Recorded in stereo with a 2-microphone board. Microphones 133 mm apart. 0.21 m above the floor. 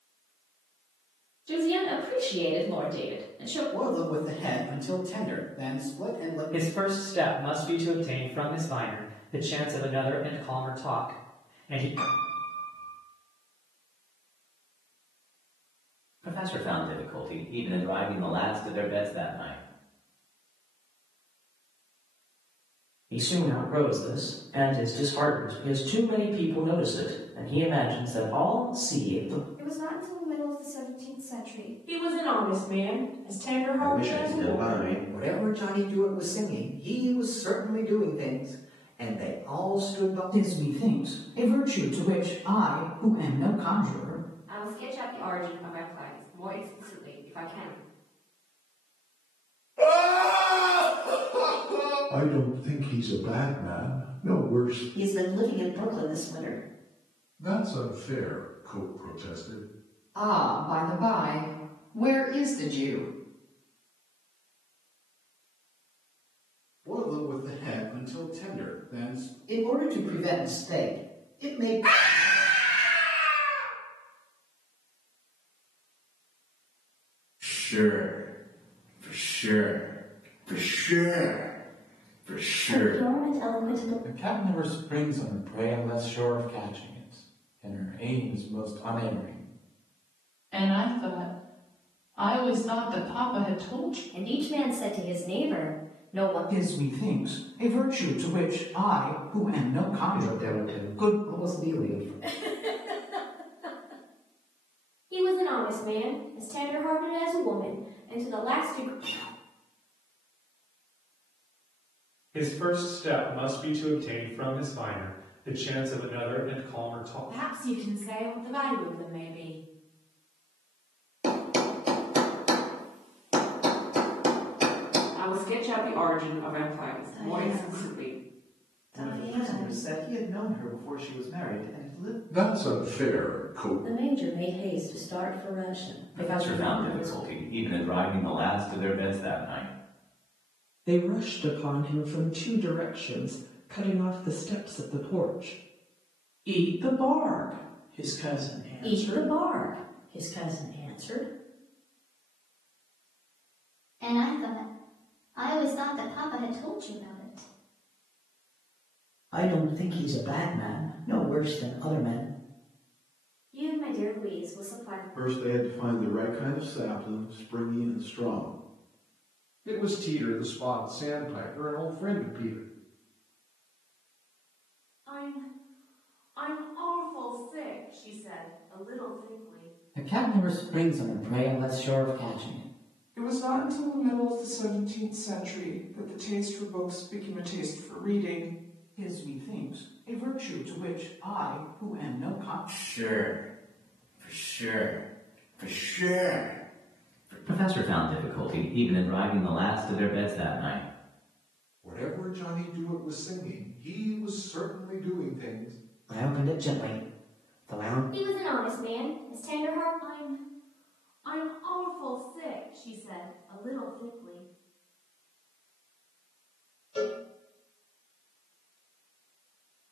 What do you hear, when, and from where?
1.5 s a woman speaking: 35° right (ahead or behind), 1.3 m
3.7 s a man speaking: 30° left (ahead or behind), 1.0 m
6.5 s a man speaking: 15° left (ahead or behind), 1.1 m
12.0 s a piano: 40° left (ahead or behind), 1.2 m
16.2 s a man speaking: 35° right (ahead or behind), 1.1 m
23.1 s a woman speaking: 25° right (ahead or behind), 1.0 m
29.6 s a woman speaking: 20° right (ahead or behind), 1.0 m
31.9 s a woman speaking: 10° left (ahead or behind), 1.9 m
33.8 s a man speaking: 20° right (ahead or behind), 1.2 m
35.1 s a man speaking: 5° right (ahead or behind), 1.6 m
40.3 s a woman speaking: 35° right (ahead or behind), 1.4 m
44.5 s a woman speaking: 30° right (ahead or behind), 1.2 m
49.8 s crying: 15° left (ahead or behind), 0.7 m
52.1 s a man speaking: 30° right (ahead or behind), 1.5 m
55.0 s a woman speaking: 15° right (ahead or behind), 1.1 m
57.4 s a man speaking: 25° left (ahead or behind), 1.7 m
60.1 s a woman speaking: 10° right (ahead or behind), 1.7 m
66.8 s a man speaking: 20° left (ahead or behind), 1.9 m
69.5 s a man speaking: 25° right (ahead or behind), 1.5 m
71.8 s a scream: 15° left (ahead or behind), 1.8 m
77.4 s a man speaking: 15° right (ahead or behind), 1.0 m
82.7 s a woman speaking: 25° right (ahead or behind), 1.1 m
84.0 s a man speaking: 15° left (ahead or behind), 1.0 m
90.5 s a woman speaking: 5° right (ahead or behind), 1.5 m
94.1 s a woman speaking: centre (ahead or behind), 1.1 m
96.5 s a woman speaking: 20° right (ahead or behind), 1.0 m
100.1 s a man speaking: 10° left (ahead or behind), 1.7 m
102.2 s a giggle: 20° left (ahead or behind), 0.8 m
105.1 s a woman speaking: 30° right (ahead or behind), 1.3 m
109.0 s a guitar: 60° right (ahead or behind), 0.7 m
112.3 s a man speaking: 15° right (ahead or behind), 1.5 m
117.3 s a woman speaking: 5° right (ahead or behind), 1.2 m
121.2 s a thud: 85° right, 0.6 m
125.2 s a woman speaking: 25° right (ahead or behind), 1.3 m
127.1 s a woman speaking: 15° left (ahead or behind), 1.0 m
128.9 s a man speaking: 15° left (ahead or behind), 1.0 m
132.3 s a man speaking: 10° right (ahead or behind), 1.1 m
133.8 s a woman speaking: 20° left (ahead or behind), 1.7 m
136.2 s a man speaking: 25° left (ahead or behind), 1.0 m
140.9 s a woman speaking: 5° left (ahead or behind), 1.9 m
146.5 s a woman speaking: 5° right (ahead or behind), 1.3 m
148.8 s a woman speaking: 15° right (ahead or behind), 2.0 m
154.0 s a woman speaking: 25° right (ahead or behind), 1.5 m
159.3 s a man speaking: 30° left (ahead or behind), 1.9 m
163.5 s a woman speaking: 10° right (ahead or behind), 1.3 m
165.2 s a man speaking: 20° left (ahead or behind), 1.7 m
169.7 s a man speaking: 20° right (ahead or behind), 1.7 m
175.1 s a woman speaking: 20° left (ahead or behind), 1.6 m
179.9 s a man speaking: 40° left (ahead or behind), 1.2 m
183.2 s a woman speaking: 5° right (ahead or behind), 1.2 m
189.0 s a woman speaking: 15° left (ahead or behind), 1.1 m
192.7 s a man speaking: 20° left (ahead or behind), 1.0 m
197.5 s a man speaking: centre (ahead or behind), 1.9 m
201.8 s a man speaking: 25° left (ahead or behind), 1.8 m
206.1 s a man speaking: 35° right (ahead or behind), 1.5 m
208.1 s a woman speaking: 25° right (ahead or behind), 1.2 m
210.0 s a woman speaking: 30° left (ahead or behind), 2.0 m
216.9 s a cowbell: 55° left (ahead or behind), 1.2 m